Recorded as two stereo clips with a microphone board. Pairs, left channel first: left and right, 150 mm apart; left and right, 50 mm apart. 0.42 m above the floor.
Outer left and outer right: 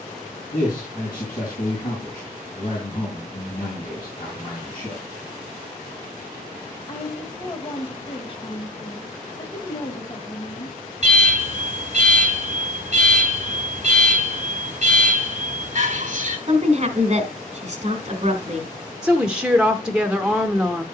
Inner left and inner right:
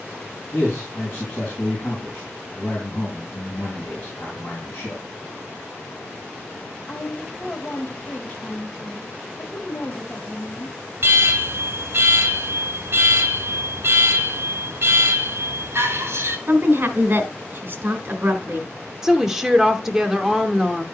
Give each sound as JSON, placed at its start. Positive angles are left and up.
{"t": 0.5, "sound": "a man speaking", "side_deg": 25, "distance_m": 3.5}
{"t": 6.9, "sound": "a woman speaking", "side_deg": 40, "distance_m": 2.5}
{"t": 11.0, "sound": "an alarm", "side_deg": -50, "distance_m": 3.0}
{"t": 16.5, "sound": "a woman speaking", "side_deg": -45, "distance_m": 1.6}
{"t": 19.0, "sound": "a woman speaking", "side_deg": -5, "distance_m": 0.8}